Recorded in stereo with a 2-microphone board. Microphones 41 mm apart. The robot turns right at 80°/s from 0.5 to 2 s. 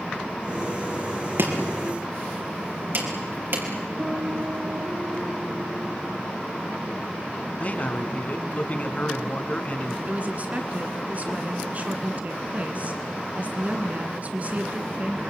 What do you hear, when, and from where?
1.4 s chopping: 65° right (ahead or behind), 4.5 m; by 3.6 s 60° right (ahead or behind), 4.5 m
4.0 s a piano: 40° right (ahead or behind), 5 m
7.6 s a man speaking: 35° left (ahead or behind), 2 m
10.1 s a woman speaking: 40° right (ahead or behind), 1.9 m